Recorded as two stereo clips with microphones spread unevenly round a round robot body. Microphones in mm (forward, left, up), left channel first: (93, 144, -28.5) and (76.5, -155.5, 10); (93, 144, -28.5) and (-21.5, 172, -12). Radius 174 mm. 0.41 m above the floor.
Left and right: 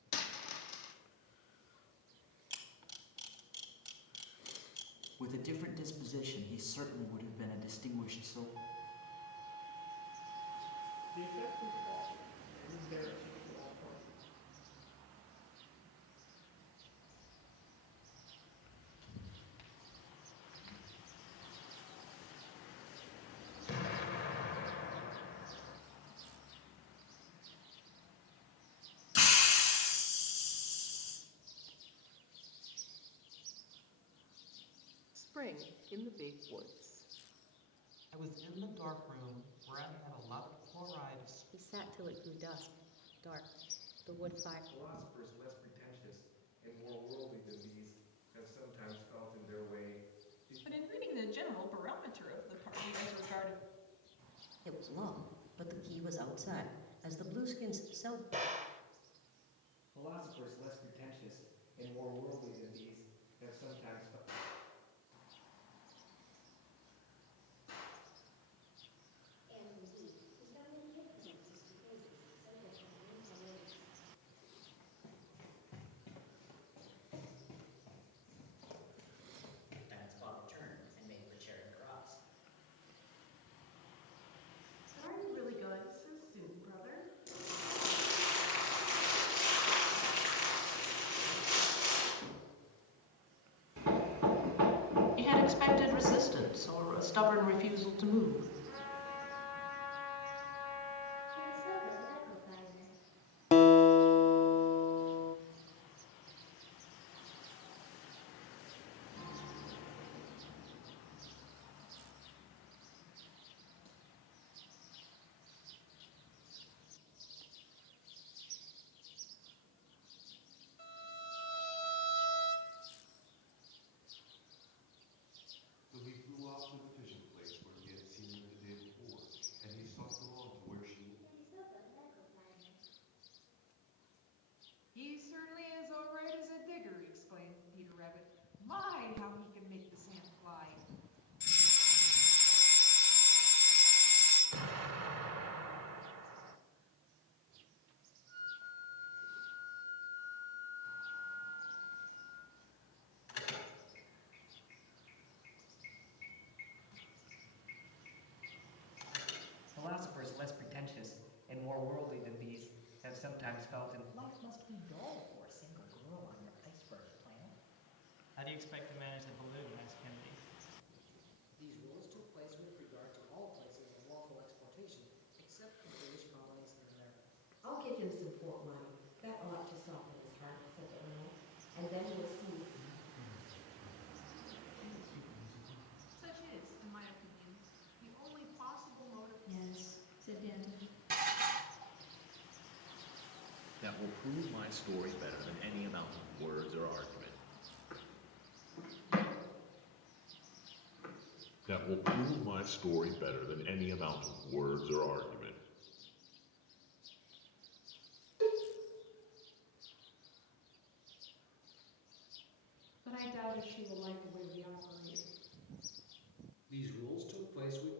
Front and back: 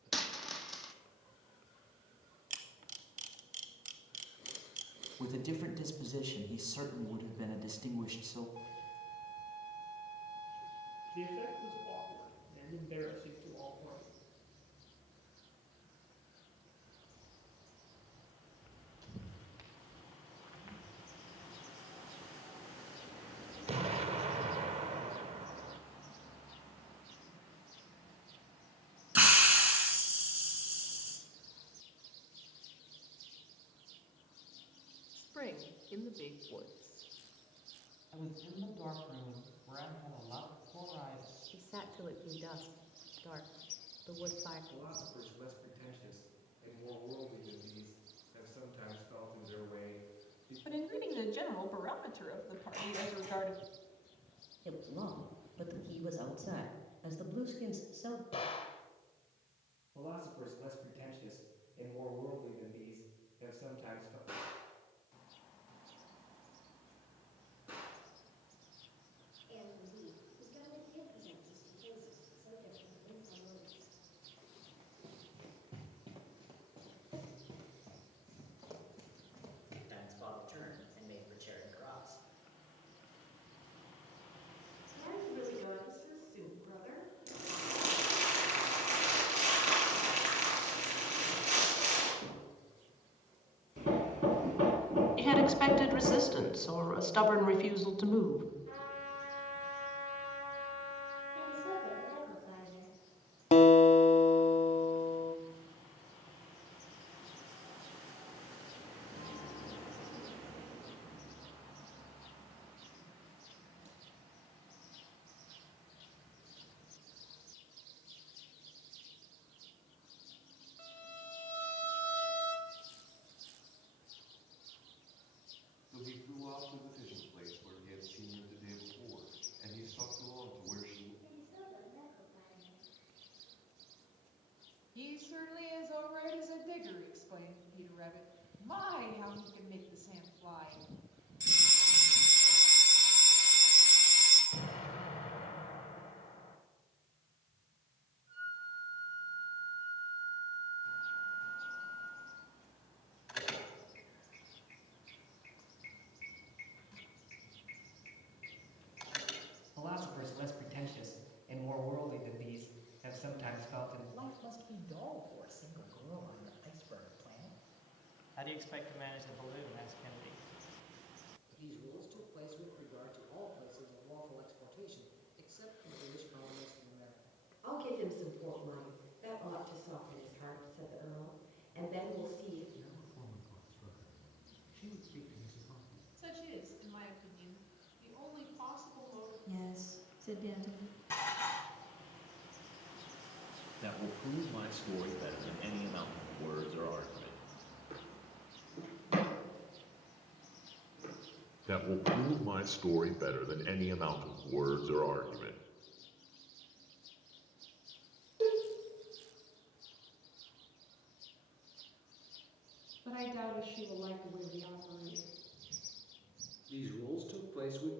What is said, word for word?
With a different disposition, he certainly would have been a distinguished soul. The effect was awkward and embarrassing to all parties. Spring in the Big Woods. I was in the dark room where I had a lot of chloride. He sat till it grew dusk, dark. The wood fire. Philosophers less pretentious and more worldly than these have sometimes felt in their way. But in reading the general barometer of the party as regarded... It was locked, but the key was outside, as the Blueskins seldom... Philosophers less pretentious and more worldly than these have sometimes felt... And indeed, his government did present some proposals subject to political notice. Diane's father turned and made for Charing Cross. But are you really going so soon, brother? He had expected resistance or a stubborn refusal to move. So he flew off to the fishing place where he had seen her the day before, and he stalked along to where she... And he still does echocarding. He certainly is all right as a digger, exclaimed Peter Rabbit. My, how he can make the sand fly. Philosophers less pretentious and more worldly than these have sometimes felt in... Life must be dull for a single girl on your iceberg planet. How do you expect to manage the balloon? Asked Kennedy. These rules took place with regard to all places of lawful exportation, except the British colonies in America. I'll give him some port wine. That ought to soften his heart, said the Earl. And then we'll see. Where are you going, Foxtrot? She is taking us abroad. Such is, in my opinion, the only possible mode of... Yes, said Danton. That will prove my story better than any amount of words or argument. That will prove my story better than any amount of words or argument. But I doubt if she will like the way we operate. These rules took place with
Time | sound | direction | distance
0.1 | a dropped coin | 75° left | 2 m
2.5 | a camera shutter | 175° right | 0.6 m
5.2 | a man speaking | 110° left | 3.5 m
8.6 | a violin | 160° left | 1.4 m
11.1 | a man speaking | 135° left | 6.5 m
16.8 | footsteps | 110° left | 2.5 m
23.7 | an explosion | 135° left | 0.6 m
29.1 | a hiss | 90° left | 2.5 m
35.1 | a woman speaking | 5° right | 0.8 m
38.1 | a woman speaking | 105° right | 1.7 m
41.5 | a woman speaking | 100° right | 0.9 m
44.7 | a man speaking | 125° left | 6.5 m
50.6 | a woman speaking | 50° left | 2.5 m
52.5 | tearing paper | 160° left | 4 m
54.6 | a woman speaking | 150° right | 1.4 m
58.3 | a gunshot | 25° right | 1.0 m
60.0 | a man speaking | 135° left | 7 m
64.3 | a gunshot | 90° left | 5 m
69.5 | a woman speaking | 155° left | 7.5 m
74.6 | running footsteps | 130° left | 4 m
79.9 | a man speaking | 105° left | 7 m
85.0 | a woman speaking | 170° left | 4 m
87.3 | crumpling | 155° left | 5 m
92.2 | a cupboard door | 170° left | 2.0 m
93.8 | hammering | 145° right | 1.2 m
95.2 | a woman speaking | 70° left | 3 m
98.7 | a trumpet | 145° left | 6.5 m
101.3 | a woman speaking | 120° left | 7.5 m
103.5 | a guitar | 15° left | 0.7 m
109.1 | a guitar | 140° left | 8 m
113.8 | a crack | 145° left | 6.5 m
120.8 | a violin | 50° left | 1.8 m
125.9 | a man speaking | 85° left | 3 m
131.2 | a woman speaking | 155° left | 6 m
134.9 | a woman speaking | 115° left | 3 m
141.4 | a fire alarm | 115° left | 3 m
144.5 | an explosion | 55° right | 0.9 m
148.3 | a flute | 135° left | 8 m
153.3 | an alarm | 70° left | 4 m
159.8 | a man speaking | 175° right | 2.5 m
164.1 | a man speaking | 145° left | 2 m
168.4 | a man speaking | 60° left | 2.5 m
171.6 | a man speaking | 120° left | 4.5 m
177.6 | a woman speaking | 165° left | 5.5 m
182.8 | a man speaking | 65° left | 2.5 m
186.2 | a woman speaking | 135° left | 3.5 m
189.5 | a woman speaking | 100° left | 4 m
191.1 | dishes clattering | 45° right | 0.7 m
193.8 | a man speaking | 150° right | 1.0 m
197.9 | a drawer | 135° left | 4 m
201.7 | a man speaking | 115° left | 0.8 m
208.4 | a cowbell | 135° left | 6 m
213.1 | a woman speaking | 115° left | 5 m
216.7 | a man speaking | 95° left | 5.5 m